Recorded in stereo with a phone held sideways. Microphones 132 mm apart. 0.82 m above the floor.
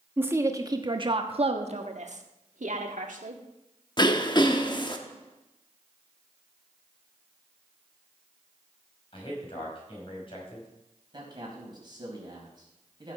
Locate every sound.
0.2 s a woman speaking: 15° right (ahead or behind), 1.2 m; by 3.4 s 75° right (ahead or behind), 2 m
4.0 s throat clearing: 35° left (ahead or behind), 0.9 m
9.1 s a man speaking: 45° left (ahead or behind), 5 m
11.1 s a man speaking: 35° right (ahead or behind), 4.5 m